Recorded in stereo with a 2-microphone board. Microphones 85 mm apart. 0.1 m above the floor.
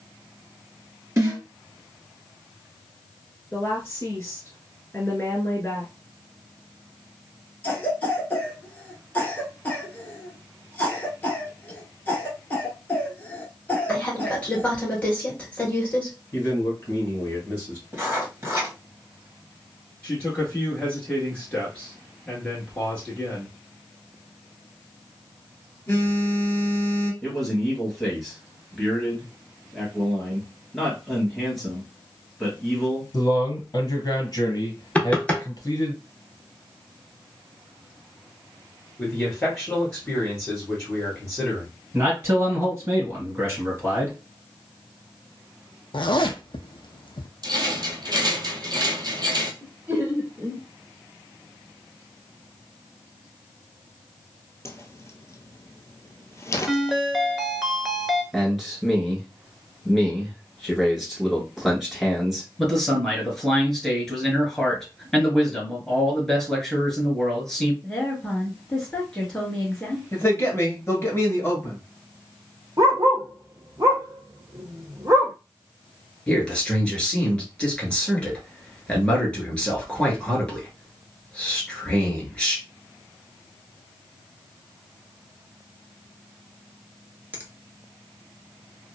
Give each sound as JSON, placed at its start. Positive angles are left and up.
{"t": 1.2, "sound": "a snare drum", "side_deg": -35, "distance_m": 2.0}
{"t": 3.5, "sound": "a woman speaking", "side_deg": 30, "distance_m": 1.9}
{"t": 7.6, "sound": "a cough", "side_deg": 20, "distance_m": 1.1}
{"t": 13.9, "sound": "a woman speaking", "side_deg": 15, "distance_m": 1.7}
{"t": 16.3, "sound": "a man speaking", "side_deg": 25, "distance_m": 1.5}
{"t": 17.9, "sound": "writing", "side_deg": -30, "distance_m": 1.9}
{"t": 20.0, "sound": "a man speaking", "side_deg": 15, "distance_m": 1.2}
{"t": 25.9, "sound": "a phone buzzing", "side_deg": 25, "distance_m": 1.8}
{"t": 27.2, "sound": "a man speaking", "side_deg": 5, "distance_m": 1.5}
{"t": 33.1, "sound": "a man speaking", "side_deg": 45, "distance_m": 1.7}
{"t": 35.0, "sound": "knocking", "side_deg": 15, "distance_m": 0.9}
{"t": 39.0, "sound": "a man speaking", "side_deg": 15, "distance_m": 1.6}
{"t": 41.9, "sound": "a man speaking", "side_deg": -30, "distance_m": 1.9}
{"t": 45.9, "sound": "a zipper", "side_deg": 80, "distance_m": 0.6}
{"t": 47.4, "sound": "a rattle", "side_deg": -55, "distance_m": 0.8}
{"t": 49.6, "sound": "laughter", "side_deg": -25, "distance_m": 1.3}
{"t": 54.6, "sound": "a whoosh", "side_deg": 35, "distance_m": 0.5}
{"t": 56.7, "sound": "a ringtone", "side_deg": 0, "distance_m": 0.5}
{"t": 58.3, "sound": "a man speaking", "side_deg": 0, "distance_m": 1.3}
{"t": 62.6, "sound": "a man speaking", "side_deg": 5, "distance_m": 1.3}
{"t": 67.8, "sound": "a woman speaking", "side_deg": 10, "distance_m": 1.4}
{"t": 70.1, "sound": "a man speaking", "side_deg": 30, "distance_m": 1.5}
{"t": 72.8, "sound": "a dog barking", "side_deg": -40, "distance_m": 0.8}
{"t": 76.3, "sound": "a man speaking", "side_deg": 15, "distance_m": 1.3}
{"t": 87.3, "sound": "a finger snap", "side_deg": -25, "distance_m": 0.9}